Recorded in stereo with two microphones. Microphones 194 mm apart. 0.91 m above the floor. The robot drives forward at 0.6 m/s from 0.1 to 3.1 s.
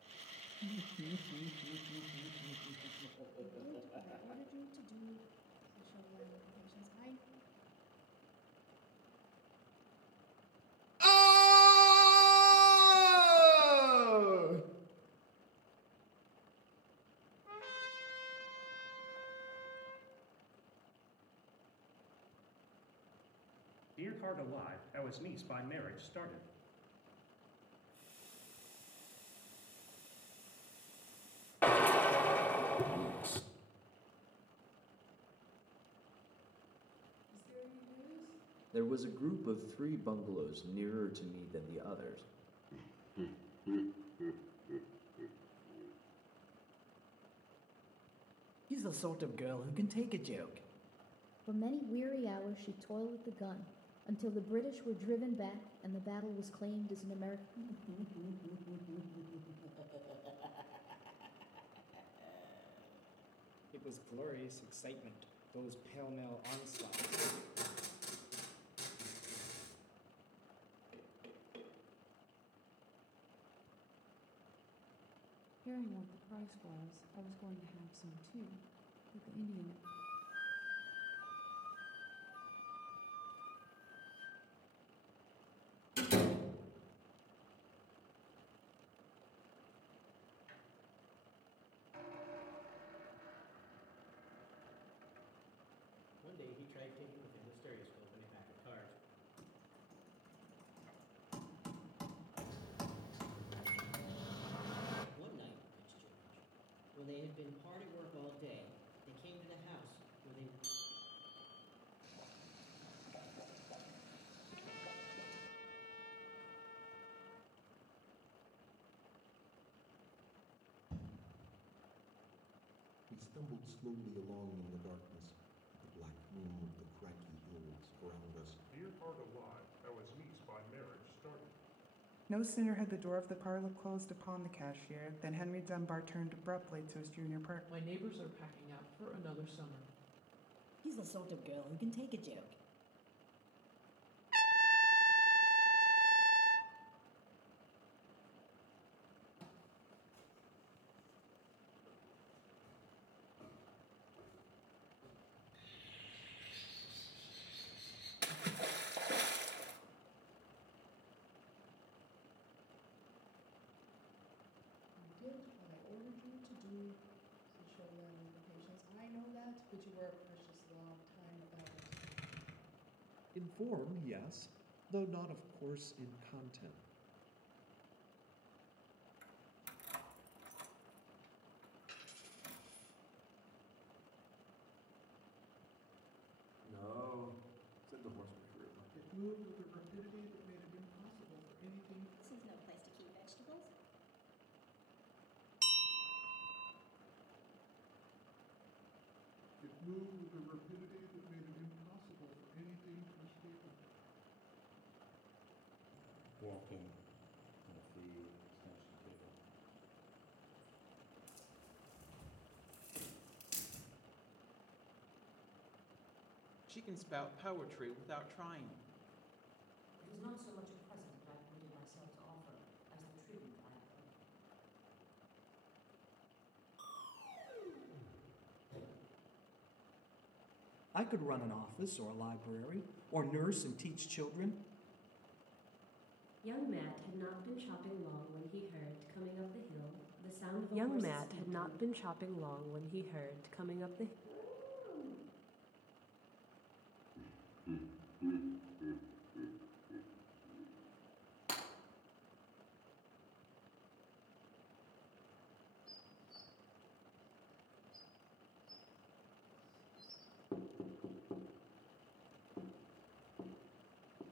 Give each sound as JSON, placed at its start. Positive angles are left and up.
{"t": 0.6, "sound": "laughter", "side_deg": 15, "distance_m": 0.7}
{"t": 3.4, "sound": "a woman speaking", "side_deg": 50, "distance_m": 1.4}
{"t": 6.2, "sound": "a cowbell", "side_deg": 30, "distance_m": 4.0}
{"t": 11.0, "sound": "a scream", "side_deg": -45, "distance_m": 0.6}
{"t": 17.5, "sound": "a trumpet", "side_deg": -15, "distance_m": 3.0}
{"t": 24.0, "sound": "a man speaking", "side_deg": 65, "distance_m": 1.5}
{"t": 27.9, "sound": "a running tap", "side_deg": 10, "distance_m": 6.0}
{"t": 31.6, "sound": "a drill", "side_deg": 10, "distance_m": 0.6}
{"t": 37.3, "sound": "a woman speaking", "side_deg": 80, "distance_m": 6.5}
{"t": 38.7, "sound": "a man speaking", "side_deg": -20, "distance_m": 0.9}
{"t": 42.7, "sound": "laughter", "side_deg": 0, "distance_m": 0.5}
{"t": 48.7, "sound": "a man speaking", "side_deg": -10, "distance_m": 0.8}
{"t": 51.5, "sound": "a woman speaking", "side_deg": 20, "distance_m": 0.5}
{"t": 57.5, "sound": "laughter", "side_deg": 30, "distance_m": 1.9}
{"t": 63.7, "sound": "a man speaking", "side_deg": 40, "distance_m": 0.9}
{"t": 66.4, "sound": "tape being pulled", "side_deg": 55, "distance_m": 1.8}
{"t": 70.9, "sound": "knocking", "side_deg": -45, "distance_m": 2.5}
{"t": 75.7, "sound": "a woman speaking", "side_deg": 10, "distance_m": 0.7}
{"t": 79.8, "sound": "a flute", "side_deg": 5, "distance_m": 3.5}
{"t": 86.0, "sound": "a door slam", "side_deg": 55, "distance_m": 6.5}
{"t": 90.5, "sound": "a squeak", "side_deg": -50, "distance_m": 1.2}
{"t": 96.2, "sound": "a man speaking", "side_deg": 25, "distance_m": 2.5}
{"t": 99.4, "sound": "typing on a keyboard", "side_deg": 0, "distance_m": 4.5}
{"t": 102.4, "sound": "a microwave", "side_deg": 20, "distance_m": 0.8}
{"t": 105.2, "sound": "a man speaking", "side_deg": 45, "distance_m": 2.5}
{"t": 110.6, "sound": "a bell", "side_deg": 60, "distance_m": 6.5}
{"t": 112.0, "sound": "boiling", "side_deg": 55, "distance_m": 1.4}
{"t": 114.5, "sound": "a trumpet", "side_deg": 45, "distance_m": 0.8}
{"t": 120.9, "sound": "an explosion", "side_deg": -30, "distance_m": 5.0}
{"t": 123.1, "sound": "a man speaking", "side_deg": -30, "distance_m": 1.1}
{"t": 128.7, "sound": "a man speaking", "side_deg": 15, "distance_m": 3.0}
{"t": 132.3, "sound": "a woman speaking", "side_deg": -10, "distance_m": 0.8}
{"t": 137.7, "sound": "a woman speaking", "side_deg": -10, "distance_m": 1.0}
{"t": 140.8, "sound": "a man speaking", "side_deg": -30, "distance_m": 0.9}
{"t": 144.3, "sound": "a trumpet", "side_deg": -50, "distance_m": 0.5}
{"t": 149.4, "sound": "footsteps", "side_deg": 5, "distance_m": 1.9}
{"t": 155.4, "sound": "a bird", "side_deg": 70, "distance_m": 4.5}
{"t": 158.2, "sound": "a splash", "side_deg": -60, "distance_m": 0.9}
{"t": 165.0, "sound": "a woman speaking", "side_deg": 55, "distance_m": 3.5}
{"t": 171.6, "sound": "a squeak", "side_deg": 60, "distance_m": 1.1}
{"t": 173.3, "sound": "a man speaking", "side_deg": -50, "distance_m": 0.7}
{"t": 179.2, "sound": "keys jangling", "side_deg": -65, "distance_m": 0.8}
{"t": 181.9, "sound": "a dropped coin", "side_deg": 50, "distance_m": 6.0}
{"t": 186.6, "sound": "a man speaking", "side_deg": -25, "distance_m": 2.0}
{"t": 188.9, "sound": "a man speaking", "side_deg": 25, "distance_m": 5.5}
{"t": 192.2, "sound": "a woman speaking", "side_deg": 55, "distance_m": 1.5}
{"t": 195.6, "sound": "a bell", "side_deg": -40, "distance_m": 0.5}
{"t": 199.6, "sound": "a man speaking", "side_deg": 10, "distance_m": 7.0}
{"t": 205.9, "sound": "footsteps", "side_deg": 30, "distance_m": 1.0}
{"t": 211.3, "sound": "tearing paper", "side_deg": 40, "distance_m": 3.5}
{"t": 216.7, "sound": "a woman speaking", "side_deg": 0, "distance_m": 0.9}
{"t": 220.0, "sound": "a woman speaking", "side_deg": 20, "distance_m": 6.5}
{"t": 226.8, "sound": "crushing", "side_deg": 70, "distance_m": 1.1}
{"t": 230.9, "sound": "a man speaking", "side_deg": 40, "distance_m": 0.8}
{"t": 236.4, "sound": "a woman speaking", "side_deg": 75, "distance_m": 2.0}
{"t": 240.7, "sound": "a woman speaking", "side_deg": -10, "distance_m": 0.7}
{"t": 244.2, "sound": "a cat meowing", "side_deg": 60, "distance_m": 7.0}
{"t": 247.2, "sound": "laughter", "side_deg": -10, "distance_m": 1.5}
{"t": 251.5, "sound": "breaking glass", "side_deg": 40, "distance_m": 4.0}
{"t": 255.9, "sound": "dishes clattering", "side_deg": 5, "distance_m": 3.0}
{"t": 260.5, "sound": "knocking", "side_deg": 25, "distance_m": 1.2}